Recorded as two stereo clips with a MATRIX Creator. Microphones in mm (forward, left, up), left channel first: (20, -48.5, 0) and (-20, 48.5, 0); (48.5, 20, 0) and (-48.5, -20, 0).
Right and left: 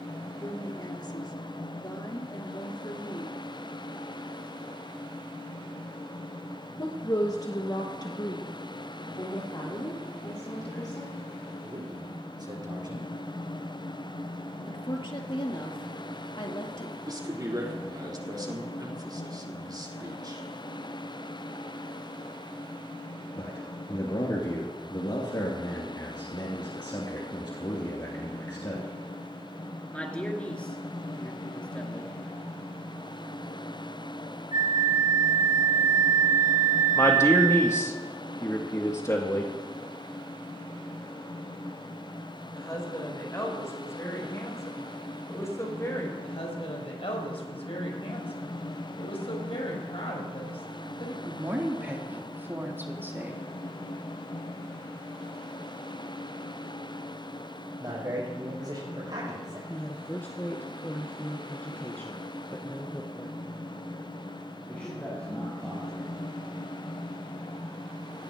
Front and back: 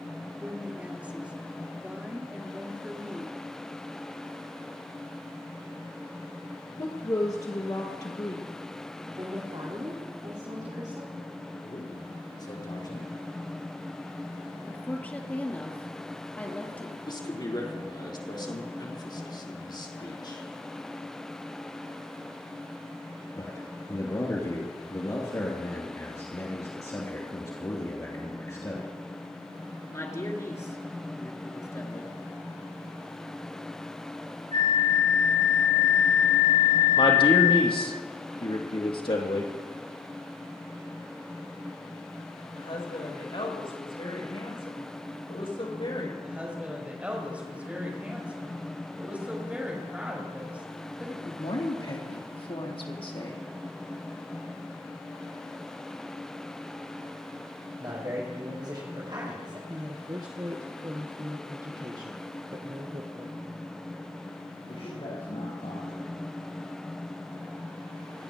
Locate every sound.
0.4 s a woman speaking: 85° right, 2.5 m
6.8 s a woman speaking: 25° right, 2 m
9.2 s a woman speaking: 115° right, 5 m
11.6 s a man speaking: 65° left, 5 m
14.7 s a woman speaking: 50° right, 2.5 m
17.1 s a man speaking: 65° left, 4 m
23.4 s a man speaking: 30° right, 3 m
29.9 s a man speaking: straight ahead, 1.9 m
34.5 s a flute: 65° left, 1.8 m
37.0 s a man speaking: 5° right, 3 m
42.5 s a woman speaking: 5° right, 7 m
46.2 s a woman speaking: 80° right, 5 m
51.2 s a woman speaking: 45° left, 4 m
57.8 s a man speaking: 160° left, 5 m
59.7 s a woman speaking: 130° right, 1.6 m
64.7 s a man speaking: 10° left, 8 m